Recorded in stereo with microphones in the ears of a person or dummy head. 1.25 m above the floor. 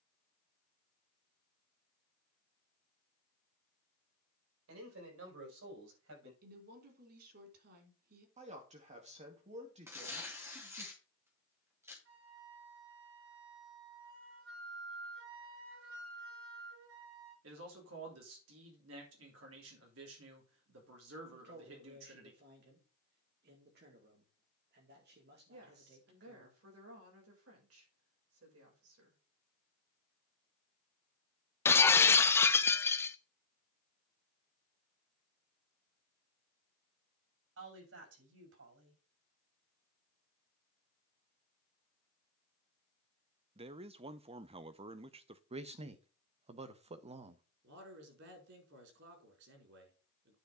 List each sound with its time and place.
4.7 s a man speaking: 80° right, 5.5 m
6.4 s a woman speaking: 55° right (ahead or behind), 3 m
8.4 s a man speaking: 35° right (ahead or behind), 2.5 m
9.9 s tearing paper: 15° right (ahead or behind), 2 m
12.1 s a flute: 75° right (ahead or behind), 6.5 m
17.4 s a man speaking: 75° right (ahead or behind), 3 m
21.3 s a man speaking: 55° right (ahead or behind), 3.5 m
25.5 s a woman speaking: 85° right, 5.5 m
31.6 s breaking glass: 15° left (ahead or behind), 0.5 m
37.6 s a woman speaking: 80° right, 7 m
43.5 s a man speaking: 30° right (ahead or behind), 0.7 m
45.5 s a man speaking: 35° right (ahead or behind), 0.9 m
47.6 s a man speaking: 65° right (ahead or behind), 4.5 m